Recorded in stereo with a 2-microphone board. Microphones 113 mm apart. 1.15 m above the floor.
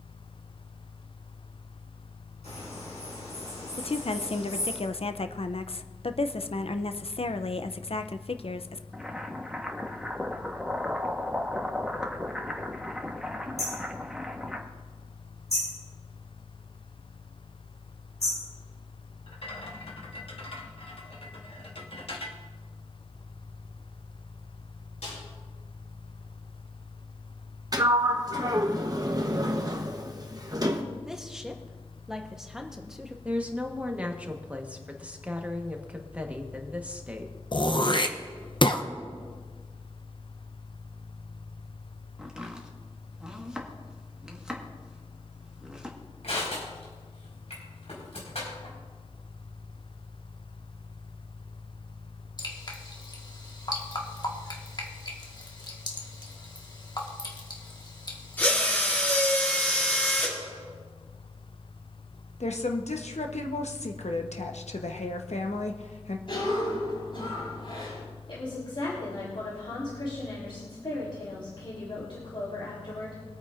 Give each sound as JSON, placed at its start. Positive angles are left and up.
{"t": 2.4, "sound": "a bird", "side_deg": 75, "distance_m": 6.0}
{"t": 3.8, "sound": "a woman speaking", "side_deg": 60, "distance_m": 0.5}
{"t": 8.9, "sound": "boiling", "side_deg": -5, "distance_m": 1.1}
{"t": 13.6, "sound": "hammering", "side_deg": 90, "distance_m": 6.5}
{"t": 19.3, "sound": "a rattle", "side_deg": 55, "distance_m": 1.5}
{"t": 25.0, "sound": "a snare drum", "side_deg": 80, "distance_m": 6.0}
{"t": 27.7, "sound": "a sliding door", "side_deg": -35, "distance_m": 1.0}
{"t": 31.1, "sound": "a woman speaking", "side_deg": -5, "distance_m": 1.0}
{"t": 33.2, "sound": "a woman speaking", "side_deg": -10, "distance_m": 1.3}
{"t": 37.5, "sound": "throat clearing", "side_deg": 45, "distance_m": 0.7}
{"t": 42.2, "sound": "chopping", "side_deg": -5, "distance_m": 1.5}
{"t": 46.2, "sound": "crushing", "side_deg": 70, "distance_m": 5.0}
{"t": 52.4, "sound": "dripping", "side_deg": 40, "distance_m": 1.6}
{"t": 58.4, "sound": "a drill", "side_deg": 15, "distance_m": 2.5}
{"t": 62.4, "sound": "a woman speaking", "side_deg": 85, "distance_m": 1.0}
{"t": 66.3, "sound": "a cough", "side_deg": 50, "distance_m": 6.5}
{"t": 68.3, "sound": "a woman speaking", "side_deg": 50, "distance_m": 3.0}